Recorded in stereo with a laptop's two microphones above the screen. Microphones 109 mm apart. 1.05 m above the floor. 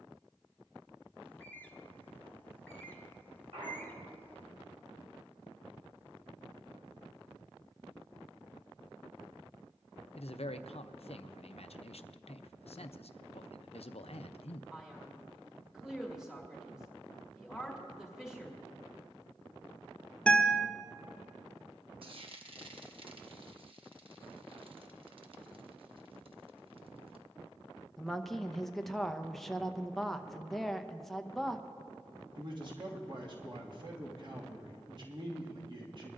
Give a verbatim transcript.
It is a very common thing for the imagination to paint from the senses, both in the visible and in. Ion. Clearly, Socrates. The art of the fisherman. The monkey and his guitar were shut up in the box, and there, inside the box, he was discovered by a squad of federal cavalry, which immediately gave chase.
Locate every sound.
1.2 s a bird: 15° left (ahead or behind), 1.1 m
3.5 s a clunk: 60° right (ahead or behind), 1.7 m
10.2 s a man speaking: 70° left (ahead or behind), 0.5 m
14.7 s a man speaking: 5° right (ahead or behind), 1.9 m
20.3 s a guitar: 10° left (ahead or behind), 0.9 m
22.0 s frying: 55° right (ahead or behind), 1.0 m
28.0 s a woman speaking: centre (ahead or behind), 0.8 m
32.4 s a man speaking: 45° right (ahead or behind), 1.8 m